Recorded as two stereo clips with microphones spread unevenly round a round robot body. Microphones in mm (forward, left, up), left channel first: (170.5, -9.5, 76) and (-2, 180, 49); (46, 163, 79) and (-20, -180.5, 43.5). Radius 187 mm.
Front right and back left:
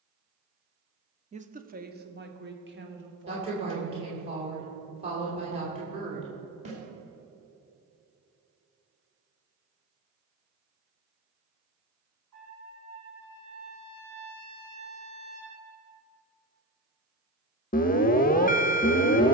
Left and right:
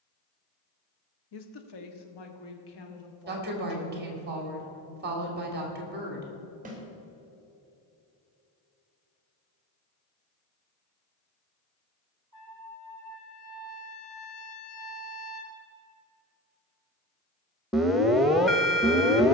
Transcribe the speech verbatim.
Doctor Martin came forward, followed by Doctor Bird.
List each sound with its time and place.
1.3 s a woman speaking: 70° left, 1.3 m; by 4.3 s 95° left, 3.5 m
3.3 s a woman speaking: 160° right, 2.5 m
6.7 s a snare drum: 165° right, 2.5 m
12.3 s a trumpet: 160° left, 3.5 m
17.7 s an alarm: 25° right, 0.9 m